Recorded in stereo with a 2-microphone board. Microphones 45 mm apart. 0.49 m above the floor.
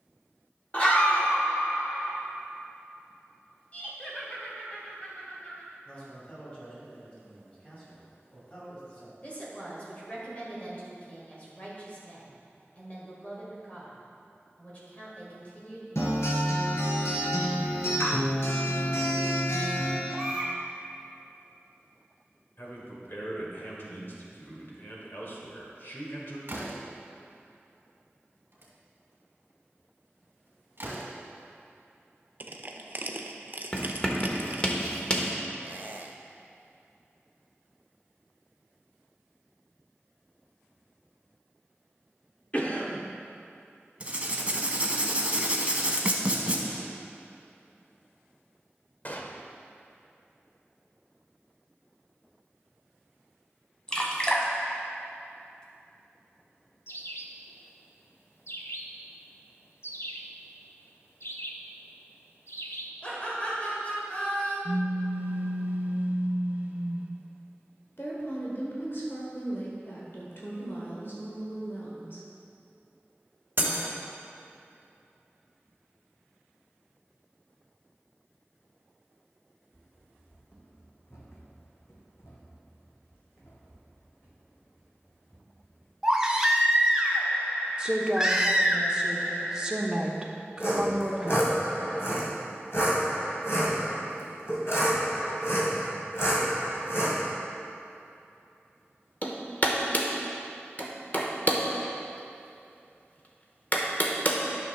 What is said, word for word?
Nossa, mas Othello and Judge Italy must have been almost canceled. Othello is the son. This it was which recommended them to the king as righteous men, and men beloved of God, on which account they continued. Having prepared at Hampton Institute and elsewhere, she entered. Thereupon a dimpling, sparkling lake backed up twenty miles on the Little Mountains. Sir Galahad answered, Sir Knight, come on your path.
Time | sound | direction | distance
0.7 | a scream | 30° left (ahead or behind) | 1.4 m
3.7 | laughter | 30° left (ahead or behind) | 1.4 m
5.8 | a man speaking | 35° left (ahead or behind) | 3 m
9.2 | a woman speaking | 30° left (ahead or behind) | 1.9 m
15.9 | a guitar | 80° left | 2 m
20.1 | a baby crying | 5° right (ahead or behind) | 2 m
22.6 | a man speaking | 55° left (ahead or behind) | 1.5 m
26.5 | a door slam | 55° right (ahead or behind) | 2 m
32.4 | crushing | 45° right (ahead or behind) | 0.6 m
33.7 | writing | 25° left (ahead or behind) | 1.0 m
35.6 | a squeak | 45° right (ahead or behind) | 0.6 m
42.5 | a cough | 30° left (ahead or behind) | 1.0 m
44.0 | writing | 30° right (ahead or behind) | 1.0 m
49.0 | a gunshot | 40° left (ahead or behind) | 0.6 m
53.9 | dripping | 20° left (ahead or behind) | 1.2 m
56.9 | a bird | 70° left (ahead or behind) | 0.6 m
63.0 | laughter | 30° left (ahead or behind) | 2.0 m
64.7 | a pop | 40° right (ahead or behind) | 0.8 m
68.0 | a woman speaking | 55° left (ahead or behind) | 1.4 m
73.6 | breaking glass | 50° right (ahead or behind) | 2 m
79.7 | running footsteps | 40° left (ahead or behind) | 2 m
86.0 | a baby crying | 10° right (ahead or behind) | 0.9 m
87.8 | a woman speaking | 20° right (ahead or behind) | 0.9 m
90.6 | sawing | 65° left (ahead or behind) | 2 m
99.2 | hammering | 40° left (ahead or behind) | 0.9 m